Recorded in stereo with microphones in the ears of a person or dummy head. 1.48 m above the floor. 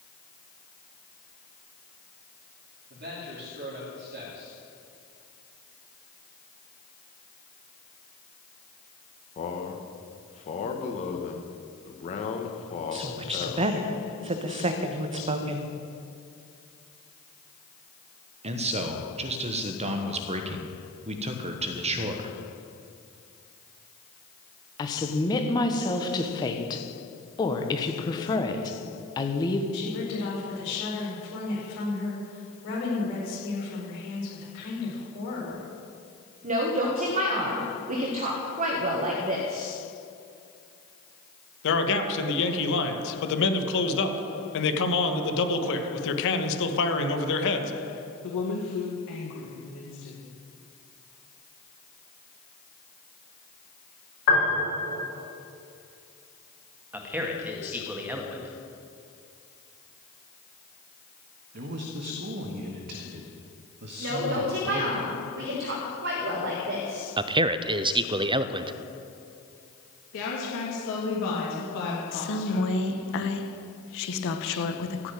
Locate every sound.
2.9 s a man speaking: 55° right (ahead or behind), 3 m
9.3 s a man speaking: 35° left (ahead or behind), 1.6 m
12.9 s a woman speaking: 40° right (ahead or behind), 1.1 m
18.4 s a man speaking: 35° right (ahead or behind), 1.2 m
24.8 s a woman speaking: 15° left (ahead or behind), 1.2 m
29.7 s a woman speaking: 65° left (ahead or behind), 5 m
36.4 s a woman speaking: 50° right (ahead or behind), 1.5 m
41.6 s a man speaking: 70° left (ahead or behind), 1.4 m
48.2 s a woman speaking: 60° left (ahead or behind), 1.8 m
54.3 s a piano: 65° left (ahead or behind), 6 m
56.9 s a man speaking: 15° right (ahead or behind), 1.7 m
61.5 s a man speaking: 65° right (ahead or behind), 1.9 m
64.0 s a woman speaking: 70° right (ahead or behind), 3 m
67.2 s a man speaking: 30° right (ahead or behind), 0.5 m
70.1 s a woman speaking: 65° left (ahead or behind), 3 m
72.1 s a woman speaking: 60° left (ahead or behind), 1.4 m